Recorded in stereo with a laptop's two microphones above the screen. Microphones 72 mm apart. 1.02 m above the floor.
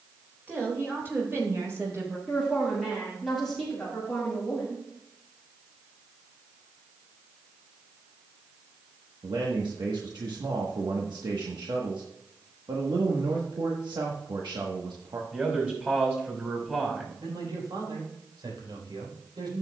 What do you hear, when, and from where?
0.5 s a woman speaking: 30° right (ahead or behind), 3.5 m; by 2.2 s 45° right (ahead or behind), 3.5 m
2.3 s a woman speaking: 5° left (ahead or behind), 1.8 m
9.2 s a man speaking: 75° right (ahead or behind), 1.1 m
15.3 s a man speaking: 20° right (ahead or behind), 5 m
17.2 s a man speaking: 80° right, 4 m